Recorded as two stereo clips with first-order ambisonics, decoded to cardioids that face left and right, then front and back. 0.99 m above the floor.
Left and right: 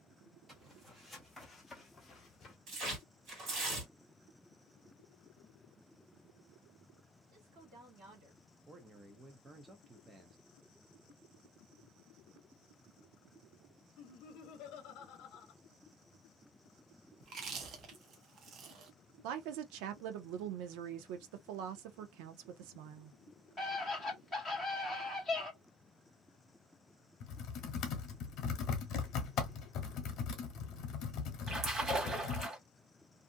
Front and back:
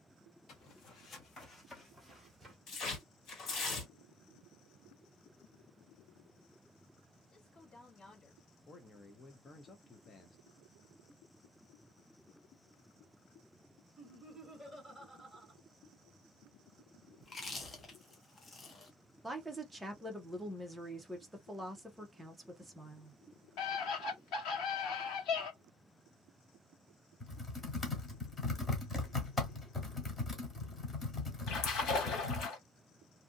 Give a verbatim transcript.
Just go down yonder. Ordinary wood burns up too fast. Life is a chaplet of little miseries which the philosopher counts with a smile.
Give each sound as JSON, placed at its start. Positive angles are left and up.
{"t": 0.5, "sound": "footsteps", "azimuth_deg": -25, "distance_m": 1.3}
{"t": 2.7, "sound": "tearing paper", "azimuth_deg": -45, "distance_m": 2.0}
{"t": 7.2, "sound": "a woman speaking", "azimuth_deg": -60, "distance_m": 1.6}
{"t": 8.7, "sound": "a man speaking", "azimuth_deg": -45, "distance_m": 0.5}
{"t": 14.0, "sound": "laughter", "azimuth_deg": 85, "distance_m": 0.8}
{"t": 17.2, "sound": "chewing", "azimuth_deg": -65, "distance_m": 0.7}
{"t": 19.2, "sound": "a woman speaking", "azimuth_deg": -95, "distance_m": 0.6}
{"t": 23.6, "sound": "a scream", "azimuth_deg": 0, "distance_m": 1.2}
{"t": 27.2, "sound": "typing on a keyboard", "azimuth_deg": 70, "distance_m": 0.9}
{"t": 31.5, "sound": "a splash", "azimuth_deg": -30, "distance_m": 1.7}